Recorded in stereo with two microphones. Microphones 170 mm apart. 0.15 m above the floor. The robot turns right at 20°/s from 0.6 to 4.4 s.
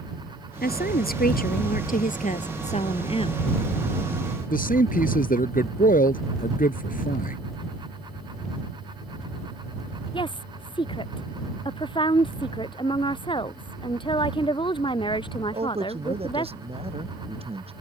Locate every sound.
0.6 s a woman speaking: 90° left; by 3.4 s 145° left
4.5 s a man speaking: 55° left (ahead or behind)
10.1 s a woman speaking: 30° left (ahead or behind)
15.5 s a man speaking: 35° right (ahead or behind)